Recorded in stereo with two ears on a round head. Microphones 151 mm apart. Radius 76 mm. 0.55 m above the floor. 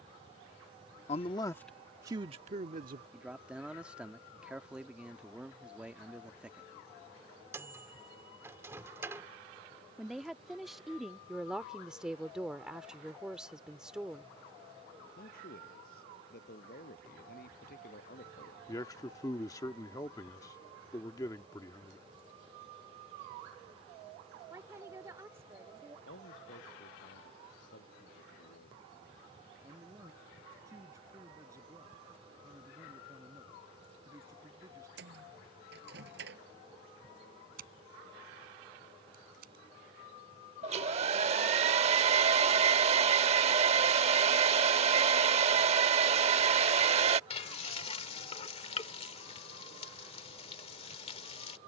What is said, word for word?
On the left, huge pyramids of... He dropped down on his stomach and carefully began to worm his way under the thicket. When they had finished eating... You are locking the stable door after your horse has been stolen. How true it is that the rarity of any particular article... The extra food is certainly helping us, but we're getting pretty hungry. Why can't he go to Oxford and do it? Elmer spoke of their childhood subconsciously. On the left, huge pyramids of rock, piled one upon another, produced a prodigious...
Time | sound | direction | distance
1.1 | a man speaking | 40° left (ahead or behind) | ?
3.1 | a man speaking | 5° right (ahead or behind) | ?
7.5 | a microwave | 15° right (ahead or behind) | ?
10.0 | a woman speaking | centre (ahead or behind) | ?
11.3 | a woman speaking | 5° right (ahead or behind) | ?
15.2 | a man speaking | 60° left (ahead or behind) | ?
18.7 | a man speaking | 20° left (ahead or behind) | ?
24.5 | a woman speaking | 20° right (ahead or behind) | ?
26.1 | a man speaking | 80° left | ?
29.6 | a man speaking | 20° right (ahead or behind) | ?
35.0 | a microwave | 70° right (ahead or behind) | ?
37.6 | scissors | 60° right (ahead or behind) | ?
40.6 | a hair dryer | 40° right (ahead or behind) | ?
47.3 | frying | 35° left (ahead or behind) | ?